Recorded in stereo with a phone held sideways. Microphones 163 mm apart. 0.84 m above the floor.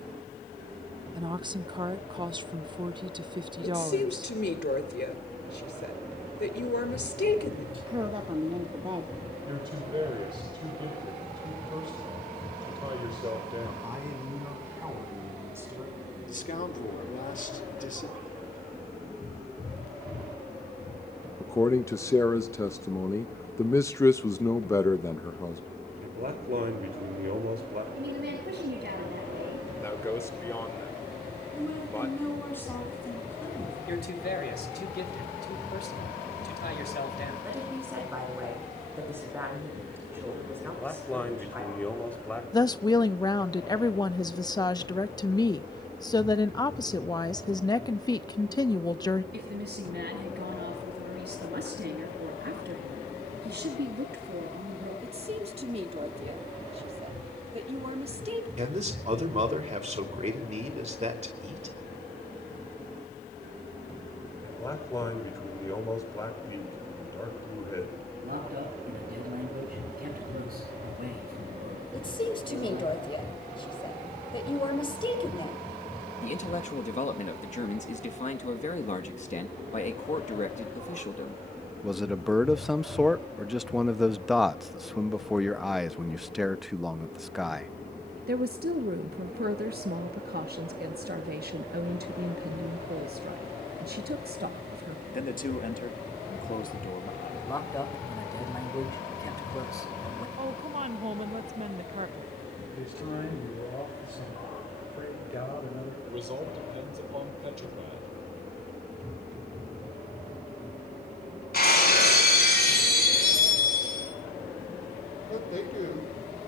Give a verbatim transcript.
An oxen cart cost from forty to fifty dollars. It seems to me, Dorothea, she said, that you are mistaken. Curled up on the end of the bed. You're too various, too different, too personal to tie yourself down. I am not cowardly, monster. The scoundrel at last disappeared. According to Sarah's testimony, the mistress was no better than her husband. A black line between the almost black... You mean the man pushing you down in that way? Thou goest beyond that. What? No worse off than You're too various, too gifted, too personal to tie yourself down. Let it be said, by the way, that this shoulder was not black line between the almost black. Thus wheeling round did every one his visage direct to me, so that in opposite wise his neck and feet continual journey. If the missing man had gone off with Maurice the mustanger or after him, he should be looked for on the road. It seems to me, Dorothea, she said, that you are mistaken. Can this other mother have so great a need as that to eat? A black line between the almost black beak and the dark blue head. Locked up in a dead language and kept loose away from the world. It seems to me, Dorothea, she said, that you are mistaken then. The intellectual development of the Germans is defined to a very large extent by a court-directed officialdom. Was it a bird of some sort, or just one of those dots that swim before your eyes when you stare too long at the sky? There was still room for further small precautions against starvation owing to the impending coal strike, and she took stock of her. Then the two entered and closed the door behind her. Locked up in a dead language, kept close. Oh, come on home and let's mend the carpet. This time we were off to some great God another. The result depends upon Petrograd. What they do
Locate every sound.
1.1 s a woman speaking: 25° right (ahead or behind), 0.6 m
3.6 s a woman speaking: 75° left (ahead or behind), 3 m
7.7 s a woman speaking: 30° right (ahead or behind), 1.4 m
9.5 s a man speaking: 30° right (ahead or behind), 3.5 m
13.8 s a man speaking: 15° right (ahead or behind), 6.5 m
16.3 s a man speaking: 45° left (ahead or behind), 1.8 m
21.4 s a man speaking: 15° left (ahead or behind), 0.6 m
26.0 s a man speaking: 60° right (ahead or behind), 2 m
27.9 s a woman speaking: 75° right (ahead or behind), 7 m
29.8 s a man speaking: 15° left (ahead or behind), 2.5 m
31.5 s a woman speaking: 15° left (ahead or behind), 10 m
33.9 s a man speaking: 65° left (ahead or behind), 2.5 m
37.4 s a woman speaking: 10° right (ahead or behind), 9.5 m
40.6 s a man speaking: 10° left (ahead or behind), 2.5 m
42.5 s a woman speaking: 25° left (ahead or behind), 0.8 m
49.3 s a woman speaking: 75° right (ahead or behind), 8.5 m
55.0 s a woman speaking: 35° right (ahead or behind), 1.9 m
58.6 s a man speaking: 40° right (ahead or behind), 2.5 m
64.4 s a man speaking: 20° left (ahead or behind), 4 m
68.2 s a man speaking: 60° right (ahead or behind), 10 m
71.9 s a woman speaking: 30° left (ahead or behind), 4.5 m
76.2 s a man speaking: 40° left (ahead or behind), 1.0 m
81.8 s a man speaking: centre (ahead or behind), 0.5 m
88.3 s a woman speaking: 65° right (ahead or behind), 1.0 m
95.1 s a man speaking: 50° left (ahead or behind), 1.3 m
97.4 s a man speaking: 20° left (ahead or behind), 2.5 m
100.4 s a woman speaking: 40° right (ahead or behind), 0.6 m
102.7 s a man speaking: 35° left (ahead or behind), 3.5 m
106.0 s a man speaking: 35° right (ahead or behind), 3.5 m
111.5 s breaking glass: 65° left (ahead or behind), 3.5 m
115.3 s a man speaking: 45° left (ahead or behind), 4 m